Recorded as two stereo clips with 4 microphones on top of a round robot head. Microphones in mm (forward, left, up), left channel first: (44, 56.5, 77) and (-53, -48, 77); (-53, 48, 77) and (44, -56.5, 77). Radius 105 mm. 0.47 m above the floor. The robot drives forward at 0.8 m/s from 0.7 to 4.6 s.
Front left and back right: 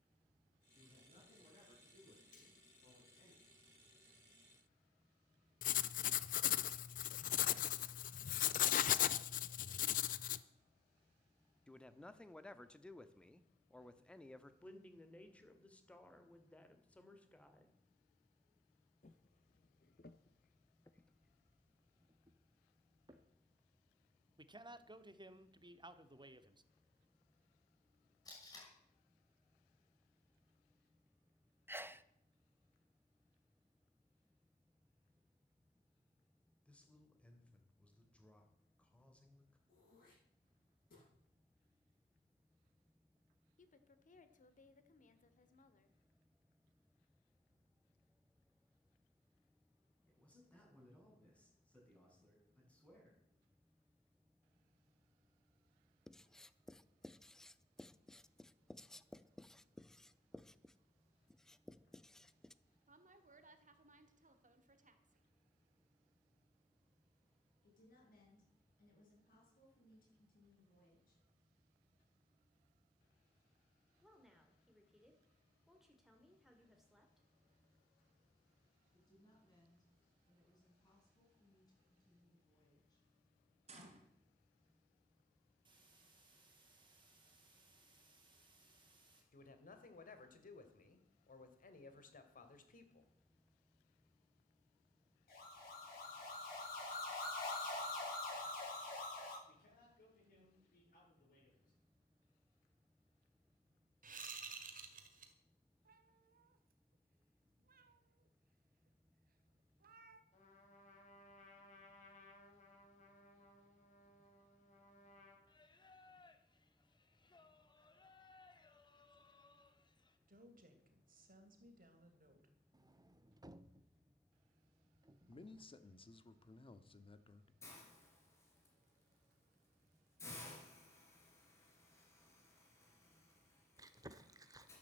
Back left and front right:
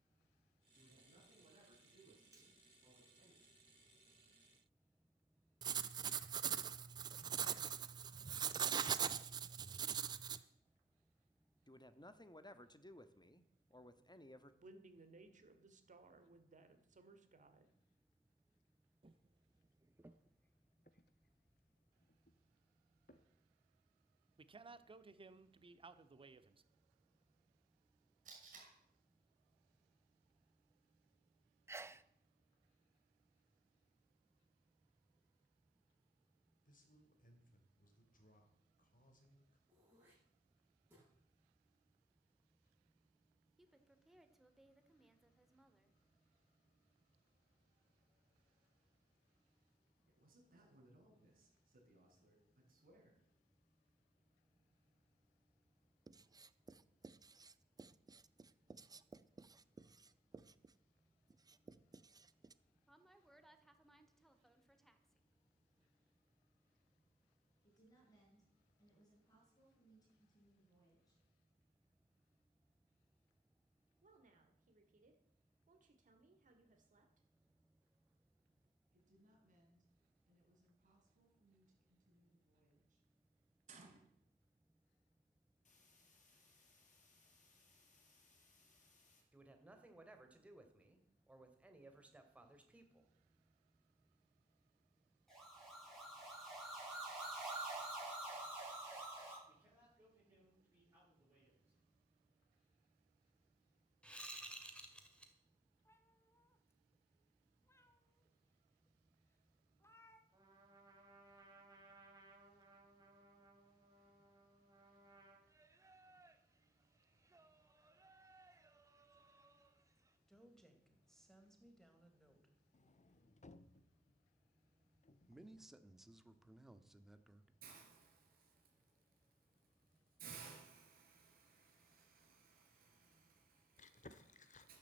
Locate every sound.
0.8 s a man speaking: 5° left, 8 m
2.3 s cutlery clinking: 20° left, 2.5 m
5.6 s writing: 15° left, 0.5 m
11.7 s a man speaking: 125° left, 1.0 m
14.6 s a man speaking: 30° right, 1.9 m
19.0 s footsteps: 10° left, 1.1 m; by 23.3 s 165° left, 1.7 m
24.4 s a man speaking: 85° right, 1.0 m
28.2 s tape being pulled: 15° right, 6.5 m
31.7 s a sneeze: 85° right, 0.7 m
36.6 s a man speaking: 130° left, 3 m
39.7 s throat clearing: 30° left, 9.5 m
43.6 s a woman speaking: 40° left, 1.5 m
50.1 s a man speaking: 35° right, 5.5 m
56.1 s writing: 35° right, 0.6 m
62.9 s a woman speaking: 140° right, 1.8 m
67.6 s a woman speaking: 65° left, 7.5 m
74.0 s a woman speaking: 45° right, 1.9 m
78.9 s a woman speaking: 15° right, 6 m
83.7 s a gunshot: 85° right, 3 m
85.7 s a hiss: 170° left, 3.5 m
89.3 s a man speaking: 35° left, 2 m
95.3 s a siren: 45° left, 8.5 m; by 99.4 s 25° left, 8.5 m
99.5 s a man speaking: 25° left, 9 m
104.0 s a whoosh: 145° right, 1.9 m
105.8 s a cat meowing: 155° right, 1.0 m
110.3 s a trumpet: 15° left, 3.5 m
115.5 s singing: 10° left, 1.3 m
120.3 s a woman speaking: 140° right, 3 m
122.7 s a sliding door: 165° left, 0.7 m
125.3 s a man speaking: 40° left, 1.2 m
127.6 s a hiss: 25° right, 3.5 m
133.8 s chewing: 160° left, 1.0 m